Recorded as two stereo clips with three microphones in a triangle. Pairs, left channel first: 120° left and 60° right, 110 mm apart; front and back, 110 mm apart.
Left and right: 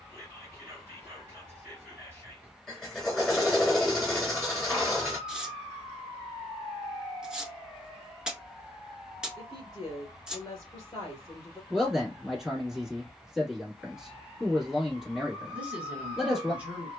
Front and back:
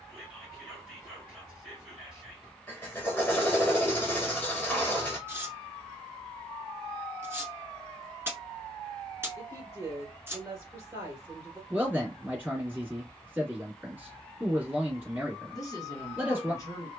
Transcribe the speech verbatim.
Well then, my charming Zizi, said the young prince, who was longing to marry her, let us run.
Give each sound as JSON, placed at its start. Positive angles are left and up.
{"t": 0.1, "sound": "whispering", "azimuth_deg": -100, "distance_m": 1.8}
{"t": 2.7, "sound": "a drill", "azimuth_deg": 35, "distance_m": 1.7}
{"t": 5.3, "sound": "tearing paper", "azimuth_deg": -135, "distance_m": 0.8}
{"t": 9.4, "sound": "a woman speaking", "azimuth_deg": 135, "distance_m": 1.4}
{"t": 11.7, "sound": "a man speaking", "azimuth_deg": -135, "distance_m": 1.2}
{"t": 15.5, "sound": "a woman speaking", "azimuth_deg": 10, "distance_m": 1.3}